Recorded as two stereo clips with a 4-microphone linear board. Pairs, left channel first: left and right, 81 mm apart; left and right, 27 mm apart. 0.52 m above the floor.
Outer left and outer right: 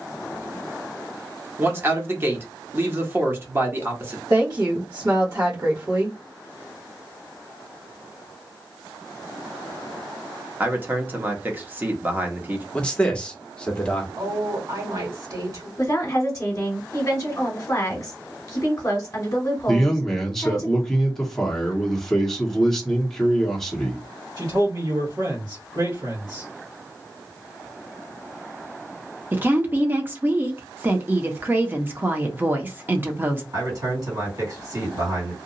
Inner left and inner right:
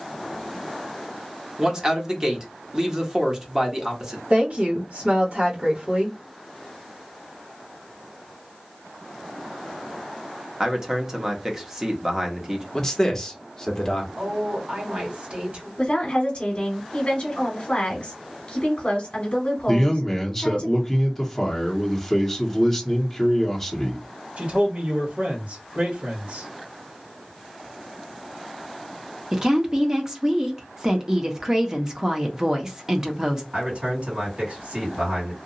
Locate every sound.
1.6 s a man speaking: 25° right (ahead or behind), 0.9 m
4.3 s a woman speaking: 55° right (ahead or behind), 1.4 m
10.6 s a man speaking: 20° right (ahead or behind), 0.7 m
12.7 s a man speaking: 15° left (ahead or behind), 0.9 m
14.2 s a woman speaking: 50° right (ahead or behind), 1.9 m
15.8 s a woman speaking: 35° left (ahead or behind), 1.1 m
19.7 s a man speaking: 5° left (ahead or behind), 0.8 m
24.4 s a man speaking: 55° right (ahead or behind), 1.5 m
29.3 s a woman speaking: 25° right (ahead or behind), 0.7 m
33.5 s a man speaking: 50° right (ahead or behind), 2.5 m